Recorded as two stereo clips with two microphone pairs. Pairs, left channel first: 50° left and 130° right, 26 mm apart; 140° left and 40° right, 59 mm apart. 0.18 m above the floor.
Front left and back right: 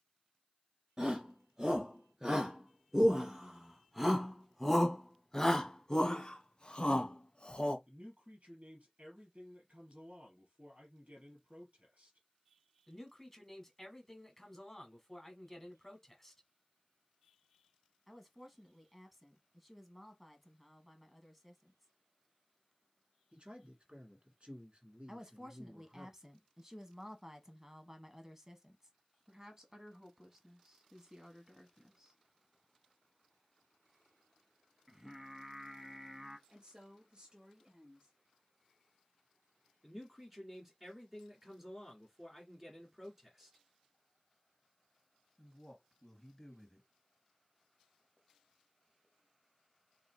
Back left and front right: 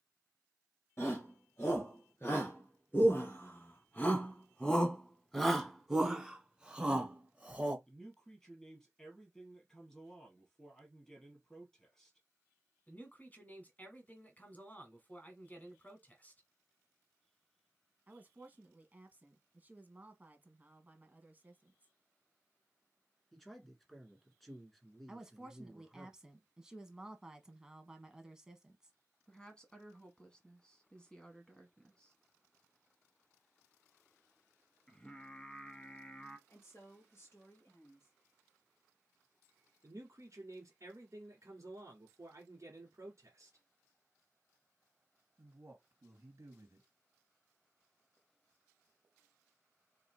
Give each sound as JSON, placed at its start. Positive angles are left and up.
{"t": 1.0, "sound": "a shout", "azimuth_deg": 180, "distance_m": 3.0}
{"t": 7.9, "sound": "a man speaking", "azimuth_deg": -145, "distance_m": 3.0}
{"t": 12.9, "sound": "a man speaking", "azimuth_deg": 120, "distance_m": 1.4}
{"t": 18.1, "sound": "a woman speaking", "azimuth_deg": -45, "distance_m": 1.4}
{"t": 23.3, "sound": "a man speaking", "azimuth_deg": -135, "distance_m": 1.9}
{"t": 25.1, "sound": "a woman speaking", "azimuth_deg": -100, "distance_m": 1.1}
{"t": 29.3, "sound": "a woman speaking", "azimuth_deg": -160, "distance_m": 1.3}
{"t": 34.9, "sound": "singing", "azimuth_deg": -160, "distance_m": 1.0}
{"t": 36.5, "sound": "a woman speaking", "azimuth_deg": 180, "distance_m": 3.5}
{"t": 39.8, "sound": "a man speaking", "azimuth_deg": -40, "distance_m": 1.9}
{"t": 45.4, "sound": "a man speaking", "azimuth_deg": -25, "distance_m": 3.0}